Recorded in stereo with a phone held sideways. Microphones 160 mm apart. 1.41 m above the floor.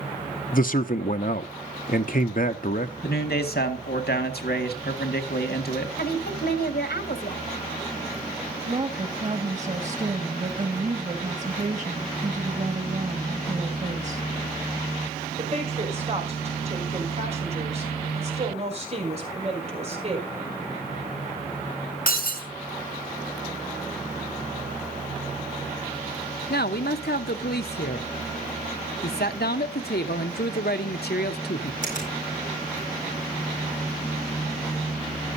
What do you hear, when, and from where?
0.5 s a man speaking: 60° left (ahead or behind), 0.8 m
3.0 s a man speaking: 85° left, 1.9 m
6.0 s a woman speaking: 85° left, 1.7 m
8.6 s a woman speaking: 45° right (ahead or behind), 1.5 m
15.4 s a woman speaking: 45° right (ahead or behind), 5.5 m
22.1 s breaking glass: 65° left (ahead or behind), 4.5 m
26.5 s a man speaking: 85° left, 0.9 m
31.8 s a finger snap: 55° left (ahead or behind), 9 m